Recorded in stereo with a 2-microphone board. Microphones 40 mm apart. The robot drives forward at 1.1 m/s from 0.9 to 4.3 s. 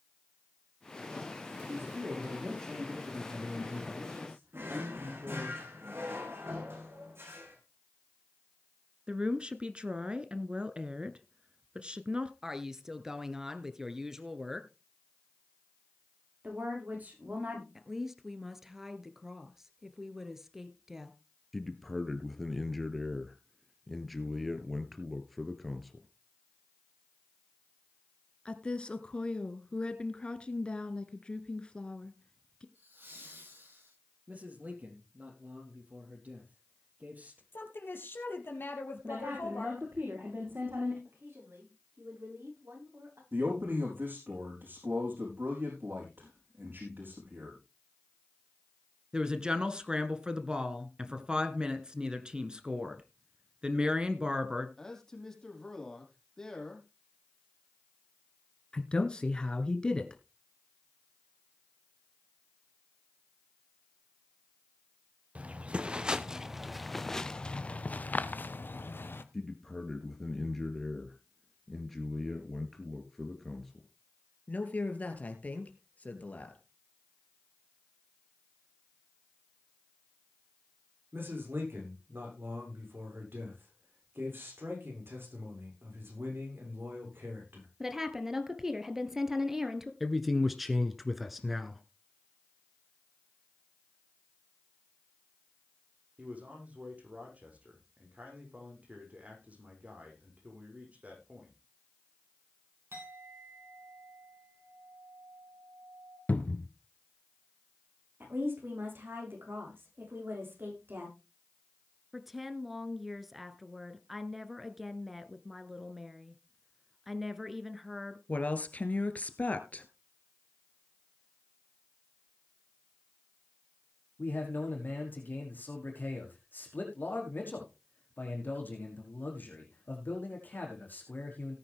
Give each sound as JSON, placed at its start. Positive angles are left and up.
{"t": 1.7, "sound": "a man speaking", "side_deg": -70, "distance_m": 4.5}
{"t": 4.5, "sound": "a drawer", "side_deg": -80, "distance_m": 4.0}
{"t": 9.1, "sound": "a woman speaking", "side_deg": -25, "distance_m": 1.2}
{"t": 12.4, "sound": "a woman speaking", "side_deg": -10, "distance_m": 1.4}
{"t": 16.4, "sound": "a woman speaking", "side_deg": -45, "distance_m": 7.5}
{"t": 17.8, "sound": "a woman speaking", "side_deg": -10, "distance_m": 1.6}
{"t": 21.5, "sound": "a man speaking", "side_deg": 0, "distance_m": 1.8}
{"t": 28.4, "sound": "a woman speaking", "side_deg": 25, "distance_m": 1.3}
{"t": 32.8, "sound": "laughter", "side_deg": -65, "distance_m": 6.5}
{"t": 34.3, "sound": "a man speaking", "side_deg": -45, "distance_m": 3.0}
{"t": 37.5, "sound": "a woman speaking", "side_deg": 65, "distance_m": 3.0}
{"t": 39.0, "sound": "a woman speaking", "side_deg": -75, "distance_m": 5.5}
{"t": 41.0, "sound": "a woman speaking", "side_deg": -80, "distance_m": 7.5}
{"t": 43.3, "sound": "a man speaking", "side_deg": -65, "distance_m": 5.0}
{"t": 49.1, "sound": "a woman speaking", "side_deg": -20, "distance_m": 1.6}
{"t": 54.8, "sound": "a man speaking", "side_deg": 15, "distance_m": 4.0}
{"t": 58.7, "sound": "a man speaking", "side_deg": 25, "distance_m": 1.5}
{"t": 65.3, "sound": "footsteps", "side_deg": -35, "distance_m": 1.5}
{"t": 69.3, "sound": "a man speaking", "side_deg": 5, "distance_m": 2.5}
{"t": 74.5, "sound": "a man speaking", "side_deg": 40, "distance_m": 2.5}
{"t": 81.1, "sound": "a man speaking", "side_deg": -70, "distance_m": 7.5}
{"t": 87.8, "sound": "a woman speaking", "side_deg": -10, "distance_m": 1.8}
{"t": 90.0, "sound": "a man speaking", "side_deg": 0, "distance_m": 1.2}
{"t": 96.2, "sound": "a man speaking", "side_deg": -40, "distance_m": 6.5}
{"t": 102.9, "sound": "a clink", "side_deg": -80, "distance_m": 5.5}
{"t": 106.3, "sound": "a cupboard door", "side_deg": 35, "distance_m": 1.0}
{"t": 108.2, "sound": "a woman speaking", "side_deg": -65, "distance_m": 7.0}
{"t": 112.1, "sound": "a woman speaking", "side_deg": -5, "distance_m": 1.2}
{"t": 118.3, "sound": "a woman speaking", "side_deg": 40, "distance_m": 1.5}
{"t": 124.2, "sound": "a man speaking", "side_deg": 50, "distance_m": 5.5}